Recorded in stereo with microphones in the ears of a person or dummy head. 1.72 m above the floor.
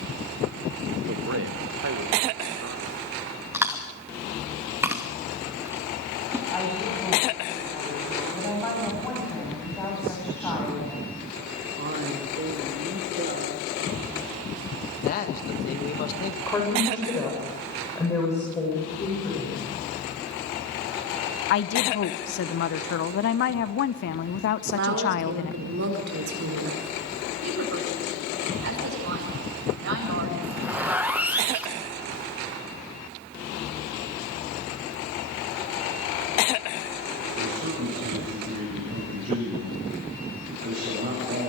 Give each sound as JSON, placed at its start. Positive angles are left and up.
{"t": 1.1, "sound": "a man speaking", "side_deg": -55, "distance_m": 0.9}
{"t": 3.5, "sound": "chewing", "side_deg": -10, "distance_m": 2.5}
{"t": 6.5, "sound": "a woman speaking", "side_deg": 15, "distance_m": 9.5}
{"t": 11.8, "sound": "a man speaking", "side_deg": -45, "distance_m": 2.5}
{"t": 14.9, "sound": "a man speaking", "side_deg": 50, "distance_m": 2.0}
{"t": 16.5, "sound": "a woman speaking", "side_deg": 15, "distance_m": 7.5}
{"t": 21.5, "sound": "a woman speaking", "side_deg": 55, "distance_m": 1.0}
{"t": 24.7, "sound": "a woman speaking", "side_deg": -60, "distance_m": 4.5}
{"t": 27.4, "sound": "a woman speaking", "side_deg": -65, "distance_m": 9.0}
{"t": 30.4, "sound": "a zipper", "side_deg": -10, "distance_m": 1.2}
{"t": 37.4, "sound": "a man speaking", "side_deg": -40, "distance_m": 8.0}